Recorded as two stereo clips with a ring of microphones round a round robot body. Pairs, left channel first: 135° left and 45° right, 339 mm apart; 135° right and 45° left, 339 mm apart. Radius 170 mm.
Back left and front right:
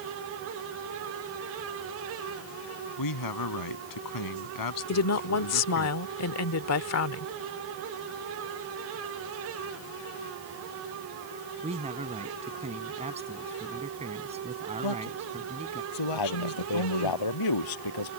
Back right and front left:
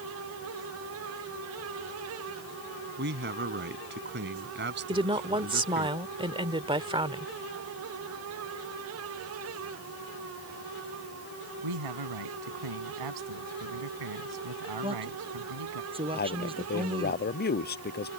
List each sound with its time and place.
3.0 s a man speaking: 105° left
4.9 s a woman speaking: 115° left
11.6 s a man speaking: 25° left
14.8 s a man speaking: 120° left
16.1 s a man speaking: 160° left